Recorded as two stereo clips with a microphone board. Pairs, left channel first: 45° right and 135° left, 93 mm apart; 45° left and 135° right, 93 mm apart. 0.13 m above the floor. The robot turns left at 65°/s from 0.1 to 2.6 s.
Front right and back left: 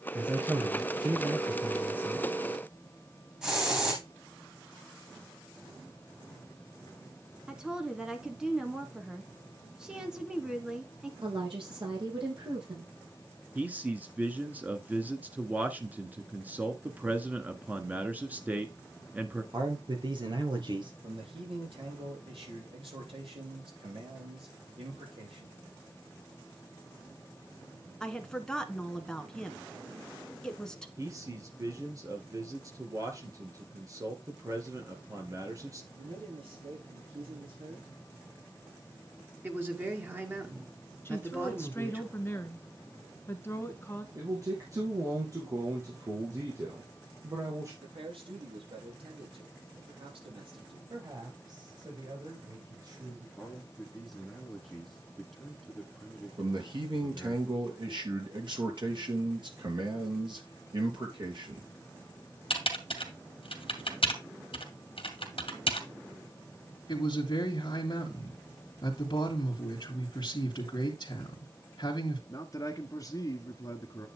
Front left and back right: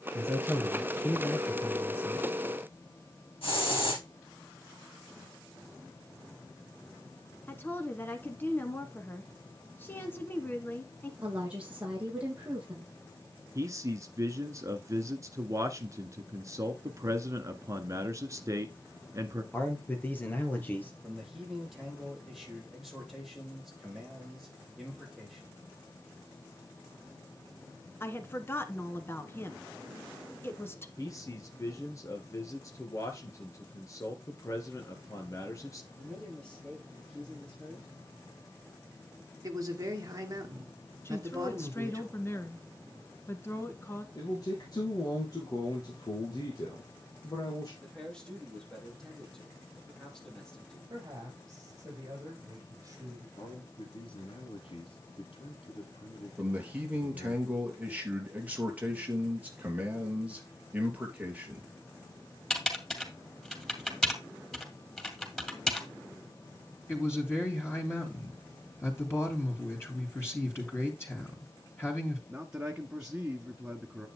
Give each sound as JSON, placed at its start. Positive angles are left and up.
{"t": 0.1, "sound": "a man speaking", "azimuth_deg": -155, "distance_m": 1.5}
{"t": 3.4, "sound": "a hiss", "azimuth_deg": 55, "distance_m": 5.5}
{"t": 7.5, "sound": "a woman speaking", "azimuth_deg": 65, "distance_m": 1.2}
{"t": 11.2, "sound": "a woman speaking", "azimuth_deg": 145, "distance_m": 4.5}
{"t": 13.6, "sound": "a man speaking", "azimuth_deg": -160, "distance_m": 1.6}
{"t": 19.5, "sound": "a man speaking", "azimuth_deg": 115, "distance_m": 3.0}
{"t": 21.0, "sound": "a man speaking", "azimuth_deg": 135, "distance_m": 5.0}
{"t": 28.0, "sound": "a woman speaking", "azimuth_deg": 25, "distance_m": 1.2}
{"t": 31.0, "sound": "a man speaking", "azimuth_deg": 90, "distance_m": 2.5}
{"t": 36.0, "sound": "a man speaking", "azimuth_deg": 125, "distance_m": 8.0}
{"t": 39.4, "sound": "a man speaking", "azimuth_deg": -165, "distance_m": 2.0}
{"t": 41.0, "sound": "a woman speaking", "azimuth_deg": 0, "distance_m": 1.4}
{"t": 44.1, "sound": "a man speaking", "azimuth_deg": 85, "distance_m": 3.5}
{"t": 47.8, "sound": "a man speaking", "azimuth_deg": 125, "distance_m": 5.0}
{"t": 50.9, "sound": "a man speaking", "azimuth_deg": 175, "distance_m": 5.5}
{"t": 53.4, "sound": "a man speaking", "azimuth_deg": 45, "distance_m": 5.0}
{"t": 56.4, "sound": "a man speaking", "azimuth_deg": 155, "distance_m": 3.0}
{"t": 62.5, "sound": "typing on a keyboard", "azimuth_deg": -40, "distance_m": 2.0}
{"t": 66.9, "sound": "a man speaking", "azimuth_deg": -15, "distance_m": 3.0}
{"t": 72.3, "sound": "a man speaking", "azimuth_deg": -60, "distance_m": 1.3}